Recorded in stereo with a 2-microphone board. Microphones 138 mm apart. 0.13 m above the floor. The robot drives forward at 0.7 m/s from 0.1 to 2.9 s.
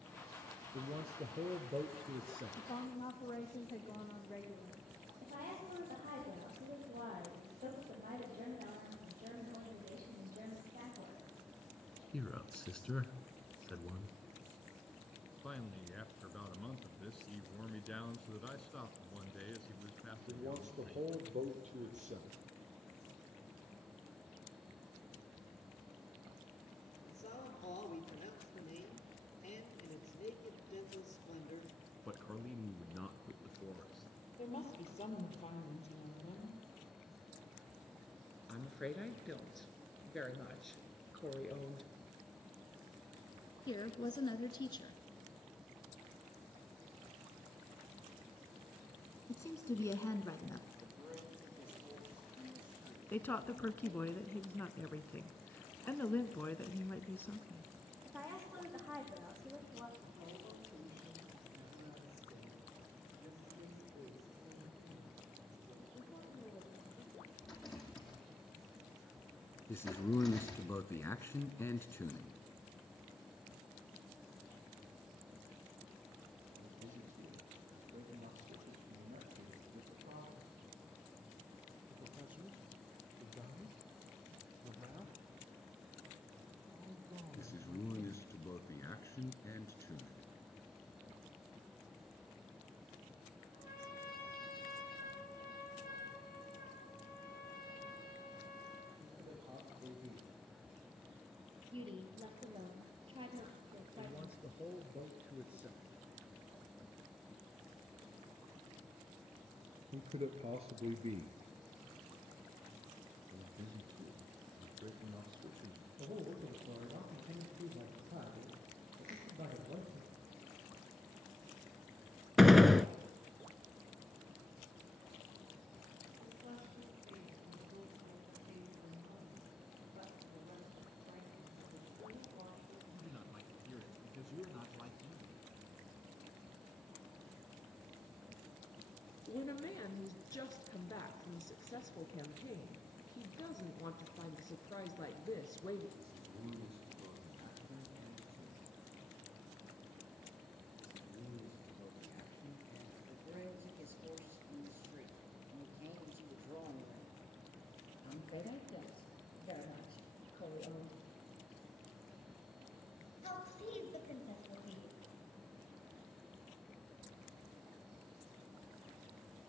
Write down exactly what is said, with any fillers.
He wants the whole boat to himself. The farming operations had gone on regularly. If I ask one of the Heidelberg who is wise, spoke the right of German elements, German organization, and German scaffolding. Hero, sister, said one. Finally, after about a month of this, he wore me down so that I stopped one day as he was passing. He wants the whole boat to itself. In Solid Hall, we pronounce the name, and in its naked, gentle splendor. But Carlini would not quit the forest. There must be some refinement among them. I'm afraid I don't. Very much, Corey owned. Here was another teacher. It seems to be a handwriting up. They taught the Perky boy that he was not everything, and the Lint boy that he might be something. If I asked one of the highbrows who looked what This is ruinous to both the action and tuning. This is ruinous to both the action and tuning. Beauty, left alone, tried not to feel. He wants the whole boat to itself. Who could it possibly be? Breaking off switches. The whole work of the story often tends to be like a cloud. It's like a blanket. You do not like to hear it because you are not like me. When a man who's just come back from a successful campaign, he doesn't want to find a surprise like this waiting. The Gray took his horse in the street, and he came into the drawing room. I'm afraid I don't. Very much. Corey owned. How pleased the princess will be.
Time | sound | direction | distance
0.7 | a man speaking | 35° right (ahead or behind) | 1.4 m
2.6 | a woman speaking | 20° left (ahead or behind) | 6.5 m
5.2 | a woman speaking | 75° right (ahead or behind) | 5.5 m
12.1 | a man speaking | 5° left (ahead or behind) | 1.1 m
15.4 | a man speaking | 5° left (ahead or behind) | 1.1 m
20.3 | a man speaking | 55° right (ahead or behind) | 3 m
27.0 | a man speaking | 50° left (ahead or behind) | 2 m
32.0 | a man speaking | centre (ahead or behind) | 1.1 m
34.4 | a woman speaking | 45° left (ahead or behind) | 3.5 m
38.5 | a woman speaking | centre (ahead or behind) | 2 m
43.7 | a woman speaking | 30° left (ahead or behind) | 1.4 m
49.3 | a woman speaking | 20° left (ahead or behind) | 1.4 m
50.8 | a man speaking | 10° right (ahead or behind) | 7 m
53.1 | a woman speaking | 15° left (ahead or behind) | 1.1 m
58.0 | a woman speaking | 20° right (ahead or behind) | 7 m
60.0 | a woman speaking | 25° right (ahead or behind) | 9 m
65.9 | a woman speaking | 5° right (ahead or behind) | 4.5 m
67.4 | a rattle | centre (ahead or behind) | 3 m
69.7 | a man speaking | 15° left (ahead or behind) | 1.1 m
76.6 | a man speaking | 60° right (ahead or behind) | 5 m
81.9 | a man speaking | 10° right (ahead or behind) | 3 m
87.3 | a man speaking | 20° left (ahead or behind) | 1.3 m
93.5 | a trumpet | 30° right (ahead or behind) | 9.5 m
99.0 | a man speaking | 45° right (ahead or behind) | 7.5 m
101.7 | a woman speaking | 40° right (ahead or behind) | 3.5 m
104.0 | a man speaking | 10° right (ahead or behind) | 1.7 m
109.9 | a man speaking | 45° right (ahead or behind) | 1.7 m
113.3 | a man speaking | 30° right (ahead or behind) | 1.9 m
116.0 | a man speaking | 50° right (ahead or behind) | 4.5 m
119.0 | a finger snap | 80° right | 6.5 m
122.4 | a gunshot | centre (ahead or behind) | 0.6 m
126.2 | a woman speaking | 60° right (ahead or behind) | 10 m
132.9 | a man speaking | centre (ahead or behind) | 1.7 m
139.3 | a woman speaking | 25° left (ahead or behind) | 2 m
146.0 | a man speaking | 40° right (ahead or behind) | 6 m
150.8 | a man speaking | 20° left (ahead or behind) | 3 m
153.1 | a man speaking | 15° right (ahead or behind) | 2.5 m
158.0 | a woman speaking | 35° left (ahead or behind) | 3 m
163.2 | a woman speaking | 50° left (ahead or behind) | 2.5 m